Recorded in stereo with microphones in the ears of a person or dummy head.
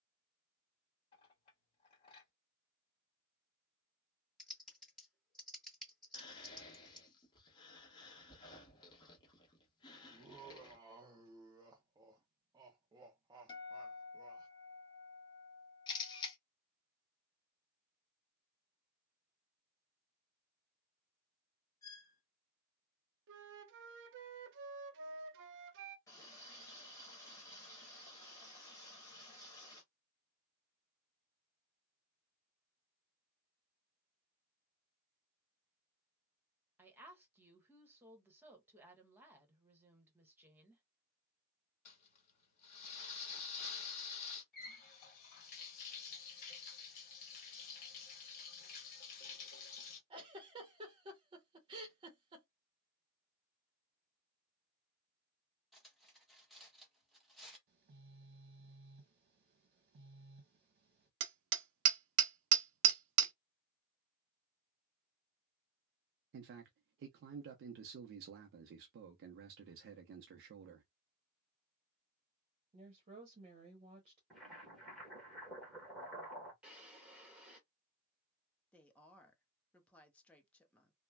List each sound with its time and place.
1.1 s a clink: 30° left (ahead or behind), 1.8 m
4.4 s typing on a keyboard: 5° left (ahead or behind), 2 m
6.1 s whispering: 25° left (ahead or behind), 1.3 m
10.1 s laughter: 15° right (ahead or behind), 0.5 m
13.5 s a guitar: 25° left (ahead or behind), 1.4 m
15.9 s a camera shutter: 25° left (ahead or behind), 0.8 m
21.8 s a squeak: 20° left (ahead or behind), 0.8 m
23.3 s a flute: 65° right (ahead or behind), 0.6 m
26.1 s a running tap: 20° left (ahead or behind), 0.9 m
36.8 s a woman speaking: 10° right (ahead or behind), 1.2 m
41.9 s crumpling: 40° left (ahead or behind), 2 m
44.5 s a running tap: 50° left (ahead or behind), 1.2 m
50.1 s a giggle: 30° right (ahead or behind), 0.9 m
55.7 s cutlery clinking: 5° right (ahead or behind), 1.0 m
57.7 s a phone buzzing: 60° right (ahead or behind), 1.0 m
61.2 s hammering: 75° right (ahead or behind), 0.6 m
66.3 s a man speaking: 60° right (ahead or behind), 0.6 m
72.7 s a woman speaking: 35° right (ahead or behind), 1.0 m
74.3 s boiling: centre (ahead or behind), 1.4 m
76.6 s a drawer: 10° right (ahead or behind), 1.2 m
78.7 s a woman speaking: 10° left (ahead or behind), 0.8 m